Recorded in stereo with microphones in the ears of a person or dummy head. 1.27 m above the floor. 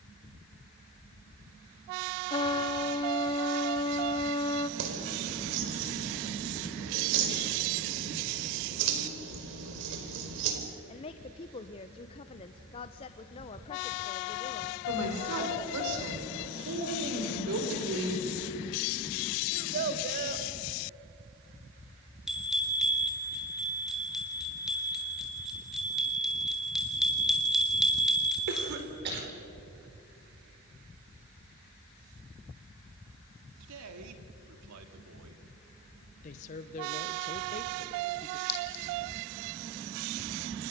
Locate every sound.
2.3 s a trumpet: 25° left (ahead or behind), 0.9 m
4.8 s keys jangling: 75° right (ahead or behind), 4 m
10.9 s a woman speaking: 30° left (ahead or behind), 0.8 m
14.9 s a woman speaking: 75° right (ahead or behind), 5 m
19.5 s a child speaking: 55° right (ahead or behind), 3 m
22.3 s a bell: centre (ahead or behind), 2.5 m
28.5 s a cough: 60° right (ahead or behind), 4.5 m
33.6 s a man speaking: 80° right, 2.5 m
36.2 s a man speaking: 40° left (ahead or behind), 0.7 m
38.5 s a clink: 80° left, 2.5 m